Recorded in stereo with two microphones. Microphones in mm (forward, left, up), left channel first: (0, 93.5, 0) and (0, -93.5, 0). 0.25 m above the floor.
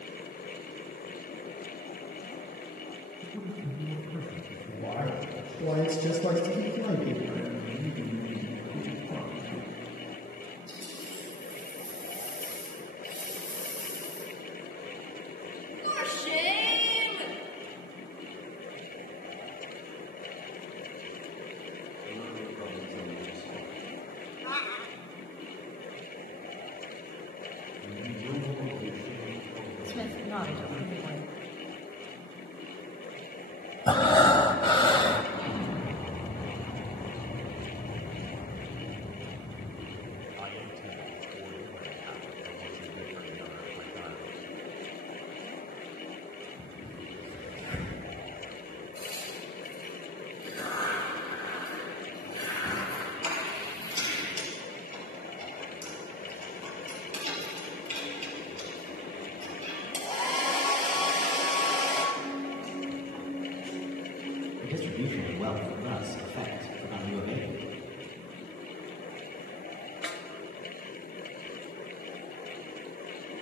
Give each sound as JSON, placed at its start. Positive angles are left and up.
{"t": 3.2, "sound": "a man speaking", "side_deg": 5, "distance_m": 2.0}
{"t": 4.8, "sound": "a man speaking", "side_deg": 50, "distance_m": 3.5}
{"t": 7.3, "sound": "a man speaking", "side_deg": -5, "distance_m": 3.5}
{"t": 10.7, "sound": "a dropped coin", "side_deg": -85, "distance_m": 5.5}
{"t": 15.8, "sound": "a shout", "side_deg": 45, "distance_m": 2.0}
{"t": 22.1, "sound": "a man speaking", "side_deg": 35, "distance_m": 3.5}
{"t": 24.4, "sound": "a cat meowing", "side_deg": 20, "distance_m": 0.6}
{"t": 27.8, "sound": "a man speaking", "side_deg": -20, "distance_m": 5.0}
{"t": 29.9, "sound": "a woman speaking", "side_deg": 10, "distance_m": 1.4}
{"t": 33.9, "sound": "breathing", "side_deg": 25, "distance_m": 1.0}
{"t": 35.3, "sound": "an explosion", "side_deg": 25, "distance_m": 1.1}
{"t": 40.4, "sound": "a man speaking", "side_deg": -20, "distance_m": 1.3}
{"t": 46.6, "sound": "a crack", "side_deg": 30, "distance_m": 3.0}
{"t": 49.0, "sound": "a crack", "side_deg": 25, "distance_m": 5.0}
{"t": 53.2, "sound": "keys jangling", "side_deg": -40, "distance_m": 4.0}
{"t": 59.9, "sound": "a hair dryer", "side_deg": 40, "distance_m": 3.5}
{"t": 62.1, "sound": "a piano", "side_deg": 0, "distance_m": 5.0}
{"t": 64.6, "sound": "a man speaking", "side_deg": -30, "distance_m": 2.5}
{"t": 70.0, "sound": "a snare drum", "side_deg": 75, "distance_m": 1.2}